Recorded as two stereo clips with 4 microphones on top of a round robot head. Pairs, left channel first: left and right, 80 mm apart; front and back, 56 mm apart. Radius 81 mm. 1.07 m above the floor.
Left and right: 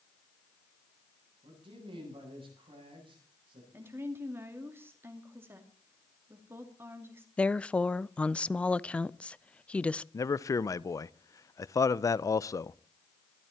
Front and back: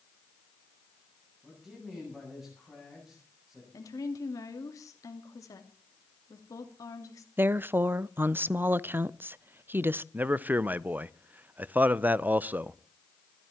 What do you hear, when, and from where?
1.4 s a man speaking: 95° right, 9.5 m
3.7 s a woman speaking: 25° right, 2.5 m
7.4 s a woman speaking: 160° left, 0.6 m
10.1 s a man speaking: 125° left, 0.7 m